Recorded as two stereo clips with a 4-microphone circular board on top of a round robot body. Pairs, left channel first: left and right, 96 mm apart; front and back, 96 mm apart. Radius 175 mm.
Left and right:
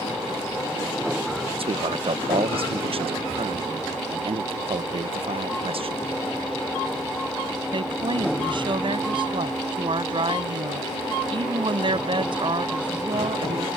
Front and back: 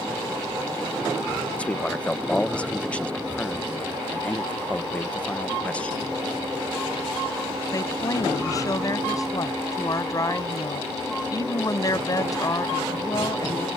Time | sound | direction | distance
1.6 | a man speaking | 75° right | ?
7.7 | a woman speaking | 55° right | ?